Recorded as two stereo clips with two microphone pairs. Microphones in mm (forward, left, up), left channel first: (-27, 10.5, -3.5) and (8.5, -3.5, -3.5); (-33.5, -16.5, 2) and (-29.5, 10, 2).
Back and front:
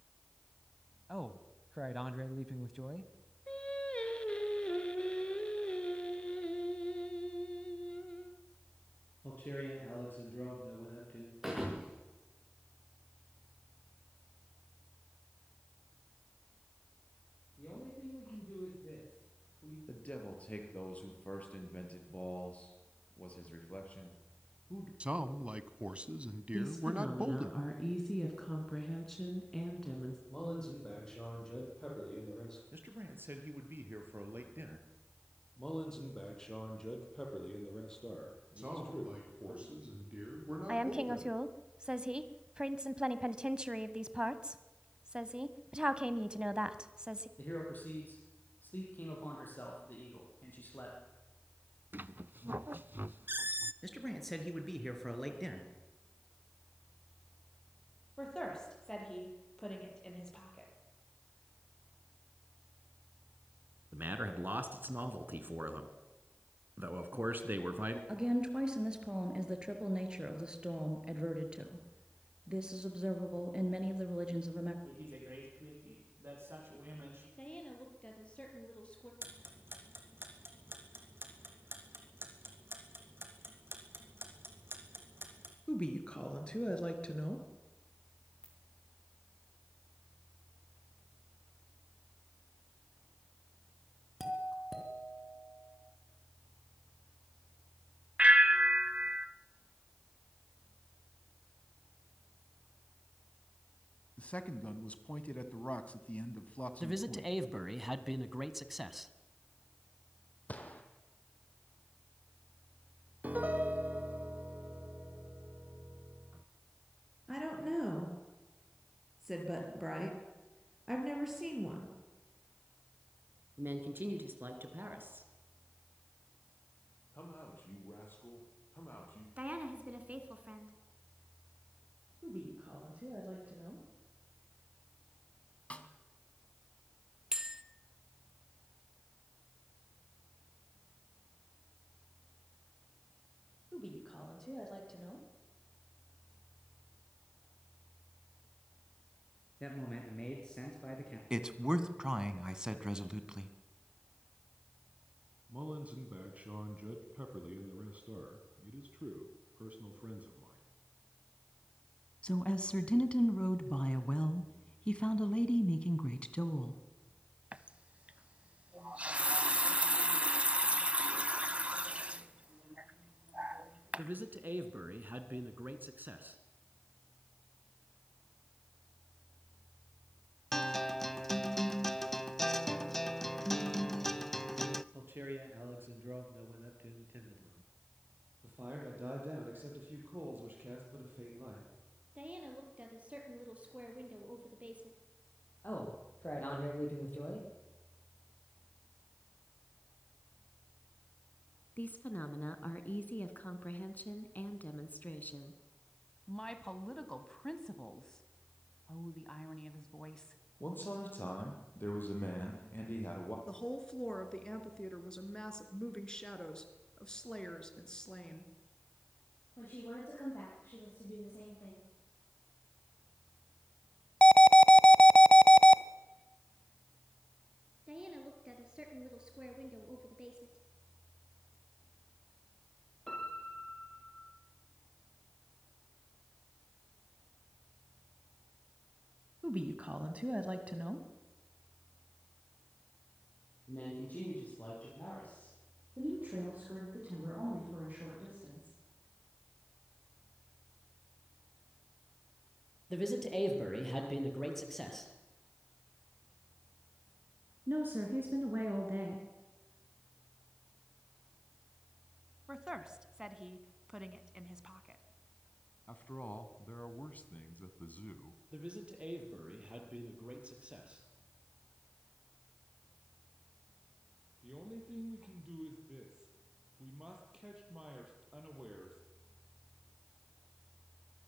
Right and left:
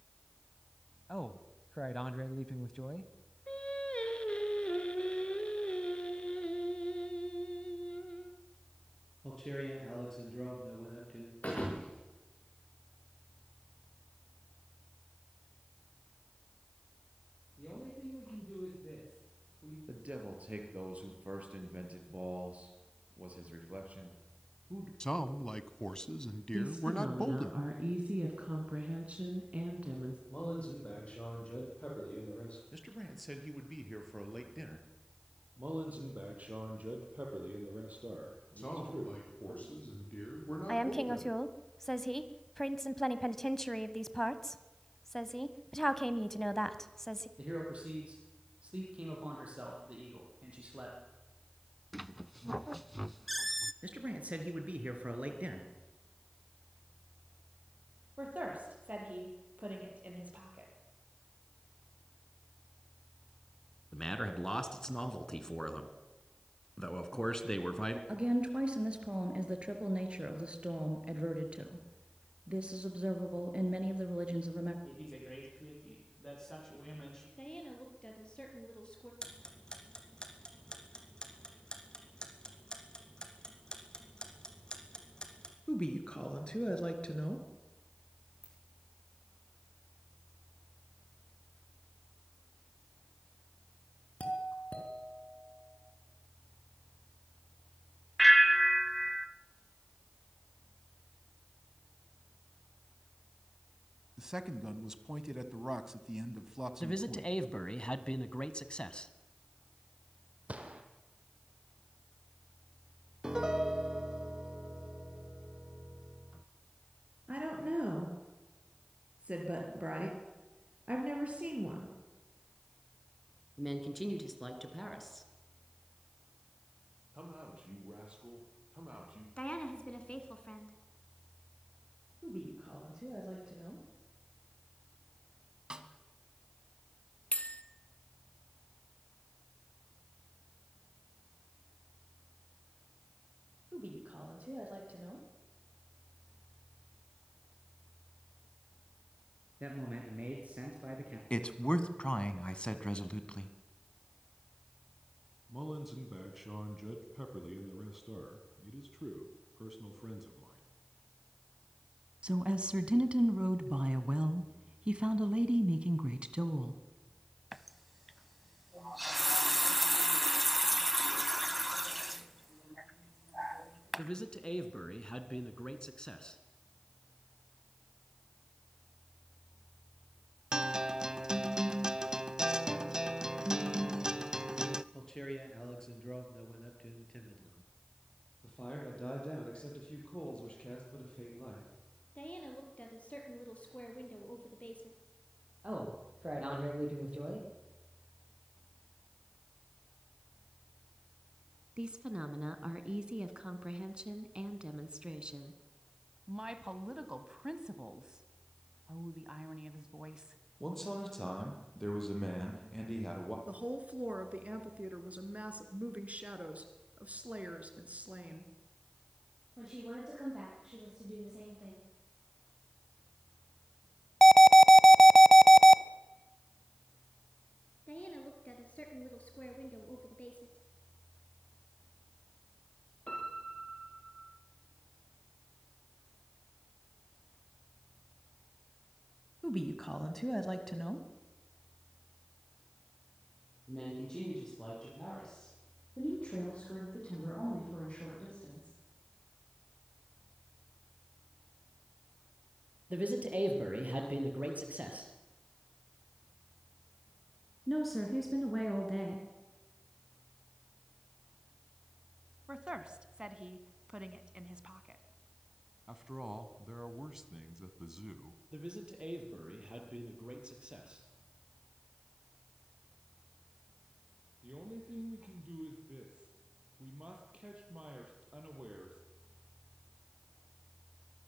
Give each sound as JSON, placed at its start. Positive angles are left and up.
{"t": 1.1, "sound": "a man speaking", "azimuth_deg": -110, "distance_m": 1.0}
{"t": 3.5, "sound": "singing", "azimuth_deg": -140, "distance_m": 1.8}
{"t": 9.2, "sound": "a man speaking", "azimuth_deg": -165, "distance_m": 6.0}
{"t": 11.4, "sound": "a thud", "azimuth_deg": -100, "distance_m": 9.5}
{"t": 17.6, "sound": "a man speaking", "azimuth_deg": -150, "distance_m": 9.0}
{"t": 19.9, "sound": "a man speaking", "azimuth_deg": 105, "distance_m": 5.0}
{"t": 25.0, "sound": "a man speaking", "azimuth_deg": -60, "distance_m": 1.3}
{"t": 26.5, "sound": "a woman speaking", "azimuth_deg": 80, "distance_m": 3.0}
{"t": 30.3, "sound": "a man speaking", "azimuth_deg": -130, "distance_m": 9.5}
{"t": 32.7, "sound": "a man speaking", "azimuth_deg": -5, "distance_m": 3.5}
{"t": 35.6, "sound": "a man speaking", "azimuth_deg": 85, "distance_m": 5.5}
{"t": 38.6, "sound": "a man speaking", "azimuth_deg": -80, "distance_m": 9.5}
{"t": 40.7, "sound": "a woman speaking", "azimuth_deg": -50, "distance_m": 1.1}
{"t": 47.4, "sound": "a man speaking", "azimuth_deg": 125, "distance_m": 7.0}
{"t": 51.9, "sound": "a squeak", "azimuth_deg": -5, "distance_m": 0.6}
{"t": 53.8, "sound": "a man speaking", "azimuth_deg": 75, "distance_m": 3.5}
{"t": 58.2, "sound": "a woman speaking", "azimuth_deg": 85, "distance_m": 6.5}
{"t": 63.9, "sound": "a man speaking", "azimuth_deg": -35, "distance_m": 2.5}
{"t": 68.1, "sound": "a woman speaking", "azimuth_deg": 45, "distance_m": 3.5}
{"t": 74.8, "sound": "a woman speaking", "azimuth_deg": -25, "distance_m": 8.5}
{"t": 77.4, "sound": "a woman speaking", "azimuth_deg": -145, "distance_m": 5.0}
{"t": 79.2, "sound": "ticking", "azimuth_deg": -40, "distance_m": 2.5}
{"t": 85.7, "sound": "a woman speaking", "azimuth_deg": -140, "distance_m": 3.5}
{"t": 88.4, "sound": "a ringtone", "azimuth_deg": 85, "distance_m": 8.5}
{"t": 94.2, "sound": "a doorbell", "azimuth_deg": -105, "distance_m": 3.5}
{"t": 98.2, "sound": "a bell", "azimuth_deg": -10, "distance_m": 0.9}
{"t": 104.2, "sound": "a man speaking", "azimuth_deg": 145, "distance_m": 1.5}
{"t": 106.8, "sound": "a man speaking", "azimuth_deg": -105, "distance_m": 1.3}
{"t": 110.5, "sound": "a gunshot", "azimuth_deg": 110, "distance_m": 2.5}
{"t": 113.2, "sound": "a piano", "azimuth_deg": 25, "distance_m": 1.6}
{"t": 117.3, "sound": "a woman speaking", "azimuth_deg": 60, "distance_m": 4.0}
{"t": 123.6, "sound": "a woman speaking", "azimuth_deg": -10, "distance_m": 3.5}
{"t": 127.1, "sound": "a man speaking", "azimuth_deg": 130, "distance_m": 6.0}
{"t": 129.4, "sound": "a woman speaking", "azimuth_deg": -65, "distance_m": 3.0}
{"t": 132.2, "sound": "a woman speaking", "azimuth_deg": 15, "distance_m": 6.0}
{"t": 135.7, "sound": "a snare drum", "azimuth_deg": 125, "distance_m": 1.6}
{"t": 137.3, "sound": "a bell", "azimuth_deg": -95, "distance_m": 1.1}
{"t": 143.7, "sound": "a woman speaking", "azimuth_deg": 85, "distance_m": 7.0}
{"t": 149.6, "sound": "a man speaking", "azimuth_deg": 90, "distance_m": 3.0}
{"t": 151.3, "sound": "a man speaking", "azimuth_deg": -85, "distance_m": 1.8}
{"t": 155.5, "sound": "a man speaking", "azimuth_deg": 5, "distance_m": 2.0}
{"t": 162.2, "sound": "a woman speaking", "azimuth_deg": 110, "distance_m": 1.9}
{"t": 167.5, "sound": "a running tap", "azimuth_deg": -5, "distance_m": 0.8}
{"t": 174.0, "sound": "a man speaking", "azimuth_deg": -45, "distance_m": 2.0}
{"t": 180.5, "sound": "a guitar", "azimuth_deg": 95, "distance_m": 0.6}
{"t": 184.9, "sound": "a man speaking", "azimuth_deg": -30, "distance_m": 4.0}
{"t": 188.4, "sound": "a man speaking", "azimuth_deg": -55, "distance_m": 7.0}
{"t": 192.2, "sound": "a woman speaking", "azimuth_deg": -75, "distance_m": 5.0}
{"t": 195.6, "sound": "a man speaking", "azimuth_deg": 120, "distance_m": 8.0}
{"t": 201.8, "sound": "a woman speaking", "azimuth_deg": 130, "distance_m": 2.0}
{"t": 206.3, "sound": "a woman speaking", "azimuth_deg": 110, "distance_m": 1.4}
{"t": 210.6, "sound": "a man speaking", "azimuth_deg": -170, "distance_m": 5.5}
{"t": 213.5, "sound": "a woman speaking", "azimuth_deg": 90, "distance_m": 3.0}
{"t": 219.6, "sound": "a woman speaking", "azimuth_deg": 155, "distance_m": 7.5}
{"t": 224.2, "sound": "an alarm", "azimuth_deg": -155, "distance_m": 0.8}
{"t": 227.9, "sound": "a woman speaking", "azimuth_deg": -90, "distance_m": 3.0}
{"t": 233.1, "sound": "a piano", "azimuth_deg": -135, "distance_m": 5.5}
{"t": 239.4, "sound": "a woman speaking", "azimuth_deg": -30, "distance_m": 1.7}
{"t": 243.7, "sound": "a woman speaking", "azimuth_deg": -160, "distance_m": 10.0}
{"t": 246.0, "sound": "a woman speaking", "azimuth_deg": -65, "distance_m": 9.0}
{"t": 252.9, "sound": "a man speaking", "azimuth_deg": 75, "distance_m": 4.5}
{"t": 257.7, "sound": "a woman speaking", "azimuth_deg": -5, "distance_m": 3.0}
{"t": 262.5, "sound": "a woman speaking", "azimuth_deg": 45, "distance_m": 1.7}
{"t": 265.9, "sound": "a man speaking", "azimuth_deg": 155, "distance_m": 2.0}
{"t": 268.5, "sound": "a man speaking", "azimuth_deg": 35, "distance_m": 4.5}
{"t": 274.4, "sound": "a man speaking", "azimuth_deg": 50, "distance_m": 5.5}